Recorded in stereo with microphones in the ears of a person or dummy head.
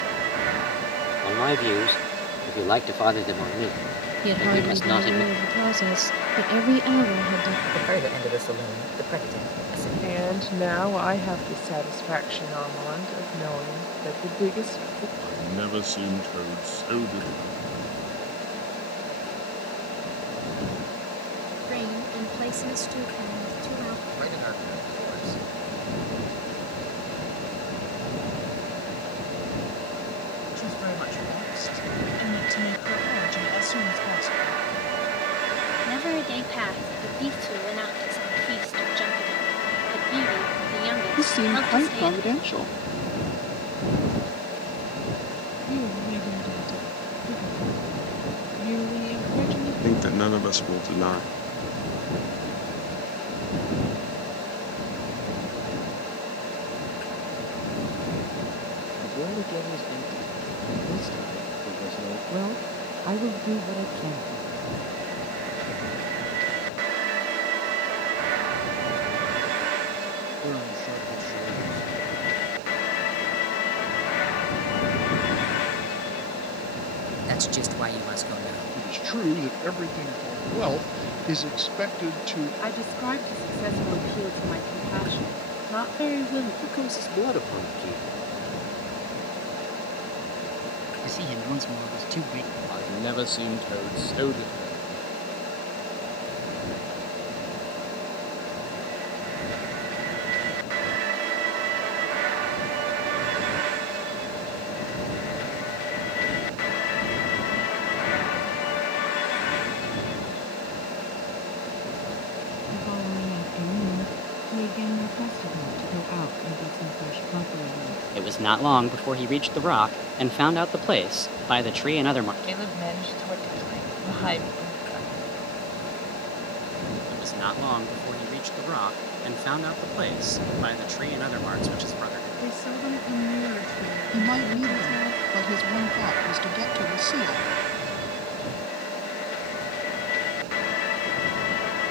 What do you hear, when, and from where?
1.2 s a man speaking: 10° left (ahead or behind); by 5.2 s 35° left (ahead or behind)
4.2 s a woman speaking: 50° right (ahead or behind)
7.7 s a man speaking: 25° right (ahead or behind)
10.0 s a woman speaking: 5° left (ahead or behind)
15.2 s a man speaking: 40° right (ahead or behind)
21.7 s a woman speaking: 65° right (ahead or behind)
24.1 s a man speaking: 90° right
30.6 s a woman speaking: 75° left (ahead or behind)
35.9 s a woman speaking: centre (ahead or behind)
41.2 s a woman speaking: 35° left (ahead or behind)
45.7 s a woman speaking: 40° left (ahead or behind)
49.8 s a man speaking: 85° left
59.0 s a man speaking: 25° left (ahead or behind)
62.3 s a man speaking: 25° right (ahead or behind)
70.4 s a man speaking: 65° right (ahead or behind)
77.3 s a man speaking: 70° right (ahead or behind)
78.8 s a man speaking: 5° right (ahead or behind)
82.6 s a woman speaking: 15° left (ahead or behind)
86.6 s a man speaking: 60° left (ahead or behind)
91.0 s a man speaking: 40° right (ahead or behind)
92.7 s a man speaking: 25° left (ahead or behind)
112.7 s a woman speaking: 40° left (ahead or behind)
118.2 s a man speaking: centre (ahead or behind)
122.4 s a woman speaking: 5° left (ahead or behind)
127.1 s a man speaking: 70° right (ahead or behind)
132.4 s a woman speaking: 80° left
134.1 s a woman speaking: 25° right (ahead or behind)